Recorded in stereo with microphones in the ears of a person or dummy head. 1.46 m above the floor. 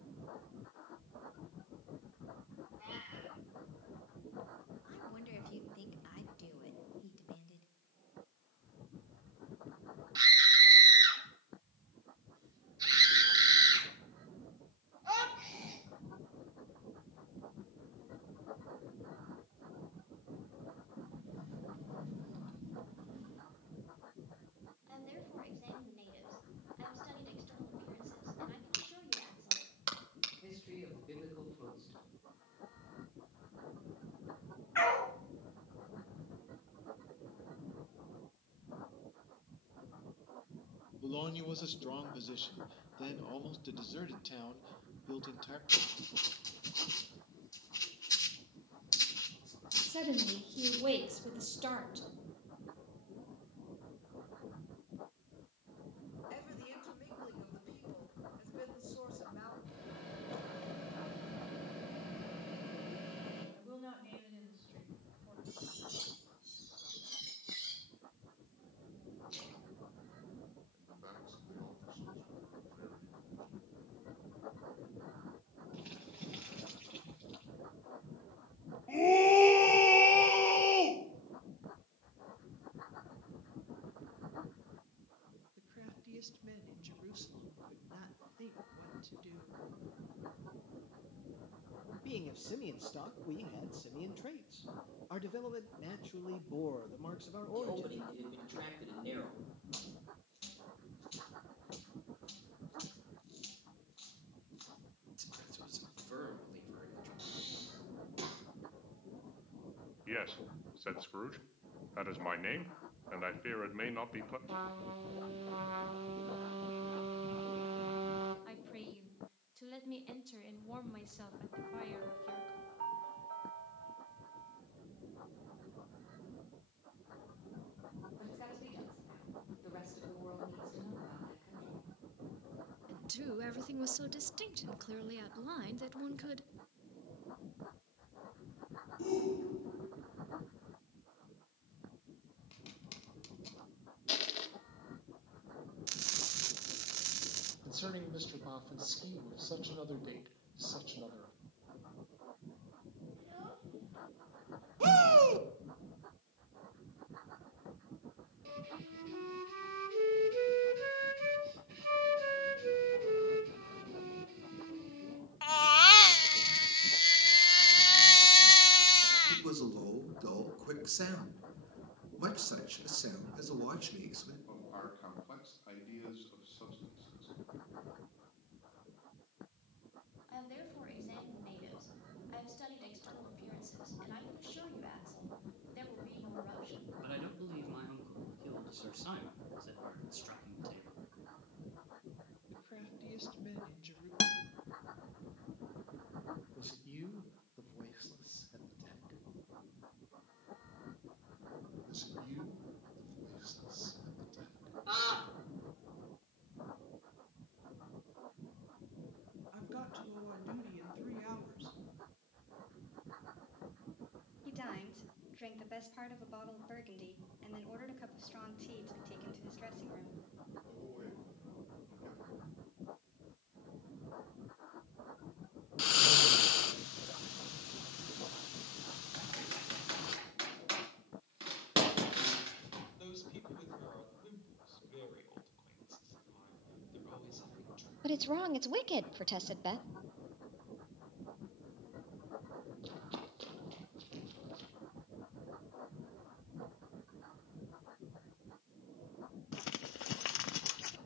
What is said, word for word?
I wonder if you think I'd do it, he demanded. I have therefore examined the natives. I have studied external appearances, and I can assure you, Axel. History of Biblical Floatstone. Boulogne was a strong position, then almost a deserted town, built entirely. Suddenly he awakes with a start. Ever the intermingling of the people has been the source of malady. I will not name an industry. For... And the backs of the officers were very rigid. The craftiest men in Jerusalem could not think what to do. Being of simian stock, we had simian traits. Our development naturally bore the marks of our origin. The opening, it had contracted and narrowed. Its breath was firm when they were introduced. Yes, said Scrooge. That is my name, and I fear it may not be pleasant. I pray you to let me enter and warm myself at the fire of your company. But it's got to be done somehow. The rest of the world needs to know about that country. And too, everything was so distinct and clearly outlined that one could... Concerning Mister Boffin's scheme of such another date, such another... It was a low, dull, quick sound, much such a sound as a watch makes when... Of our complex ideas of substances. I have therefore examined the natives. I have studied external appearances, and I can assure you, Axel, there will be no eruption. But I don't believe my uncle killed Sir Simon, said Barton, striking the table. The craftiest men in Jerusalem. Was it you, the voiceless and the dead? Was it you, the voiceless and the dead? Ah! I've got to go on duty in three hours. He dined, drank the best part of a bottle of Burgundy, and then ordered a cup of strong tea to be taken to his dressing room. Go away, woman. I'll get them. Those people with her are the Wimples, very old acquaintances of mine. They're always having trouble. But it's wrong, it's wicked, protested Beth.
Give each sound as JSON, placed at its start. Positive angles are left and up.
{"t": 2.8, "sound": "a cat meowing", "side_deg": -15, "distance_m": 9.0}
{"t": 4.9, "sound": "a woman speaking", "side_deg": 65, "distance_m": 2.0}
{"t": 10.2, "sound": "a scream", "side_deg": -20, "distance_m": 4.0}
{"t": 15.3, "sound": "a squeak", "side_deg": -10, "distance_m": 7.5}
{"t": 21.0, "sound": "a sliding door", "side_deg": -35, "distance_m": 3.5}
{"t": 24.9, "sound": "a woman speaking", "side_deg": -15, "distance_m": 4.5}
{"t": 28.7, "sound": "a clap", "side_deg": -60, "distance_m": 2.0}
{"t": 30.4, "sound": "a man speaking", "side_deg": 0, "distance_m": 4.0}
{"t": 34.8, "sound": "a dog barking", "side_deg": 15, "distance_m": 5.5}
{"t": 41.0, "sound": "a man speaking", "side_deg": 20, "distance_m": 1.4}
{"t": 45.7, "sound": "writing", "side_deg": 20, "distance_m": 0.7}
{"t": 49.8, "sound": "a woman speaking", "side_deg": -30, "distance_m": 2.5}
{"t": 56.3, "sound": "a woman speaking", "side_deg": 60, "distance_m": 3.0}
{"t": 59.6, "sound": "a microwave", "side_deg": 5, "distance_m": 8.0}
{"t": 63.5, "sound": "a woman speaking", "side_deg": -5, "distance_m": 8.0}
{"t": 65.5, "sound": "cutlery clinking", "side_deg": -15, "distance_m": 4.5}
{"t": 69.3, "sound": "a splash", "side_deg": -5, "distance_m": 5.5}
{"t": 70.7, "sound": "a man speaking", "side_deg": -15, "distance_m": 2.5}
{"t": 75.7, "sound": "crumpling", "side_deg": -10, "distance_m": 8.0}
{"t": 78.9, "sound": "a scream", "side_deg": 10, "distance_m": 3.0}
{"t": 85.6, "sound": "a woman speaking", "side_deg": -70, "distance_m": 2.0}
{"t": 92.0, "sound": "a man speaking", "side_deg": 35, "distance_m": 0.6}
{"t": 97.5, "sound": "a man speaking", "side_deg": -25, "distance_m": 4.0}
{"t": 99.7, "sound": "a dropped coin", "side_deg": 35, "distance_m": 3.0}
{"t": 105.2, "sound": "a man speaking", "side_deg": -65, "distance_m": 3.0}
{"t": 107.2, "sound": "breathing", "side_deg": -25, "distance_m": 1.9}
{"t": 110.1, "sound": "a man speaking", "side_deg": -5, "distance_m": 1.1}
{"t": 114.5, "sound": "a trumpet", "side_deg": -30, "distance_m": 1.1}
{"t": 118.5, "sound": "a woman speaking", "side_deg": 5, "distance_m": 1.7}
{"t": 121.5, "sound": "a piano", "side_deg": -65, "distance_m": 2.5}
{"t": 128.2, "sound": "a woman speaking", "side_deg": 25, "distance_m": 3.5}
{"t": 132.9, "sound": "a woman speaking", "side_deg": -55, "distance_m": 0.6}
{"t": 139.0, "sound": "a shout", "side_deg": 60, "distance_m": 2.5}
{"t": 142.5, "sound": "a zipper", "side_deg": 30, "distance_m": 2.0}
{"t": 144.1, "sound": "crushing", "side_deg": 35, "distance_m": 1.1}
{"t": 145.9, "sound": "frying", "side_deg": -65, "distance_m": 0.5}
{"t": 147.7, "sound": "a man speaking", "side_deg": -20, "distance_m": 1.7}
{"t": 153.2, "sound": "a child speaking", "side_deg": -25, "distance_m": 0.9}
{"t": 154.8, "sound": "a shout", "side_deg": -85, "distance_m": 1.3}
{"t": 158.4, "sound": "a flute", "side_deg": -55, "distance_m": 2.5}
{"t": 165.4, "sound": "a baby crying", "side_deg": 30, "distance_m": 0.6}
{"t": 169.3, "sound": "a man speaking", "side_deg": -70, "distance_m": 2.5}
{"t": 174.5, "sound": "a man speaking", "side_deg": 35, "distance_m": 4.0}
{"t": 180.3, "sound": "a woman speaking", "side_deg": 55, "distance_m": 3.5}
{"t": 187.0, "sound": "a man speaking", "side_deg": -85, "distance_m": 1.4}
{"t": 192.5, "sound": "a woman speaking", "side_deg": 25, "distance_m": 2.5}
{"t": 194.2, "sound": "a guitar", "side_deg": 35, "distance_m": 0.6}
{"t": 196.6, "sound": "a man speaking", "side_deg": 10, "distance_m": 1.5}
{"t": 201.9, "sound": "a man speaking", "side_deg": -65, "distance_m": 2.5}
{"t": 204.9, "sound": "a scream", "side_deg": -25, "distance_m": 3.5}
{"t": 209.5, "sound": "a woman speaking", "side_deg": -60, "distance_m": 2.5}
{"t": 214.4, "sound": "a woman speaking", "side_deg": 0, "distance_m": 3.5}
{"t": 220.7, "sound": "a man speaking", "side_deg": -10, "distance_m": 8.0}
{"t": 225.8, "sound": "snoring", "side_deg": 70, "distance_m": 0.9}
{"t": 229.1, "sound": "typing on a keyboard", "side_deg": -20, "distance_m": 3.5}
{"t": 233.0, "sound": "a man speaking", "side_deg": 30, "distance_m": 4.0}
{"t": 238.0, "sound": "a woman speaking", "side_deg": -25, "distance_m": 0.6}
{"t": 242.8, "sound": "running footsteps", "side_deg": -30, "distance_m": 3.0}
{"t": 249.5, "sound": "crumpling", "side_deg": 65, "distance_m": 0.5}